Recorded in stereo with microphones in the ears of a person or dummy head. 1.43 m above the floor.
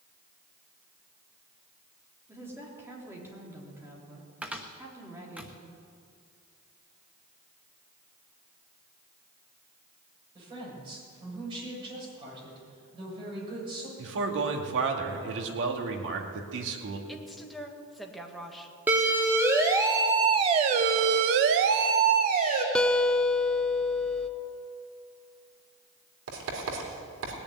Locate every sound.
2.3 s a woman speaking: 15° right (ahead or behind), 4 m
4.4 s a cupboard door: centre (ahead or behind), 1.1 m
10.3 s a woman speaking: 30° right (ahead or behind), 7 m
14.0 s a man speaking: 70° right (ahead or behind), 2 m
17.1 s a woman speaking: centre (ahead or behind), 1.8 m
18.9 s a siren: 10° right (ahead or behind), 2.5 m; by 22.6 s 35° right (ahead or behind), 1.5 m
22.8 s a guitar: 5° left (ahead or behind), 0.5 m
26.3 s writing: 80° right, 3.5 m